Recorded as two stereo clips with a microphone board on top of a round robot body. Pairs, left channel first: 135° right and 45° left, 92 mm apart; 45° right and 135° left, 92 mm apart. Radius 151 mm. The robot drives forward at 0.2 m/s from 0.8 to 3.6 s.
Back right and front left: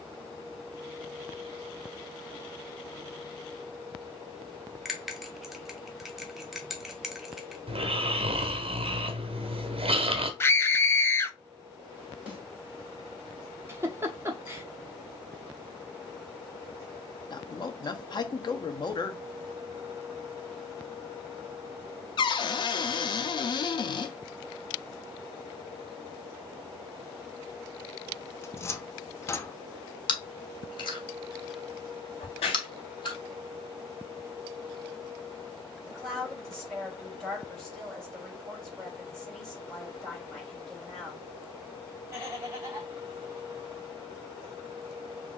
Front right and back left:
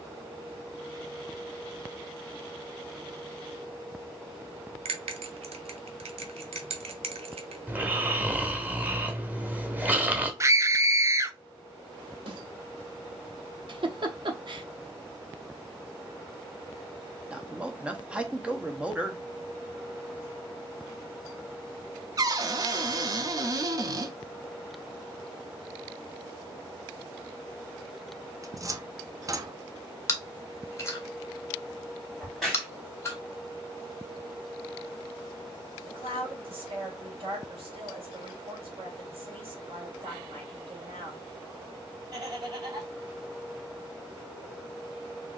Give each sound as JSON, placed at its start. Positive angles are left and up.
{"t": 4.8, "sound": "a bell", "azimuth_deg": 130, "distance_m": 0.5}
{"t": 7.7, "sound": "snoring", "azimuth_deg": 60, "distance_m": 0.6}
{"t": 10.4, "sound": "a scream", "azimuth_deg": 175, "distance_m": 0.8}
{"t": 12.3, "sound": "a snare drum", "azimuth_deg": 120, "distance_m": 2.0}
{"t": 13.7, "sound": "a giggle", "azimuth_deg": 105, "distance_m": 0.8}
{"t": 17.3, "sound": "a man speaking", "azimuth_deg": -150, "distance_m": 0.9}
{"t": 22.2, "sound": "a cupboard door", "azimuth_deg": -175, "distance_m": 0.6}
{"t": 28.4, "sound": "a cupboard door", "azimuth_deg": 175, "distance_m": 0.7}
{"t": 30.1, "sound": "chewing", "azimuth_deg": -105, "distance_m": 1.5}
{"t": 32.2, "sound": "a crack", "azimuth_deg": -130, "distance_m": 1.6}
{"t": 35.9, "sound": "a woman speaking", "azimuth_deg": 140, "distance_m": 2.0}
{"t": 42.1, "sound": "laughter", "azimuth_deg": 100, "distance_m": 2.0}